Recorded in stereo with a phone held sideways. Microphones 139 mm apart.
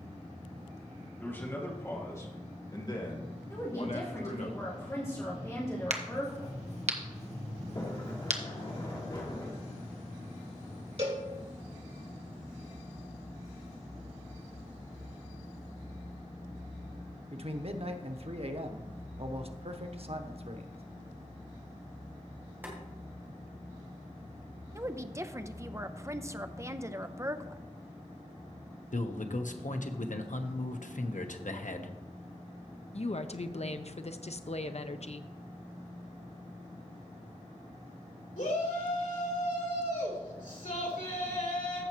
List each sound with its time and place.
1.2 s a man speaking: 15° left (ahead or behind), 2.5 m; by 4.5 s 70° left (ahead or behind), 1.2 m
3.5 s a woman speaking: 25° left (ahead or behind), 3.5 m
5.9 s a crack: 60° right (ahead or behind), 1.1 m
7.8 s a sliding door: 35° left (ahead or behind), 2.5 m
11.0 s a cowbell: 50° right (ahead or behind), 3 m
17.3 s a man speaking: 50° right (ahead or behind), 0.8 m
22.6 s boiling: 15° right (ahead or behind), 2.5 m
24.8 s a woman speaking: 20° right (ahead or behind), 0.6 m
28.9 s a man speaking: 75° left (ahead or behind), 0.9 m
32.9 s a woman speaking: 55° left (ahead or behind), 0.6 m
38.4 s a shout: 85° left, 3 m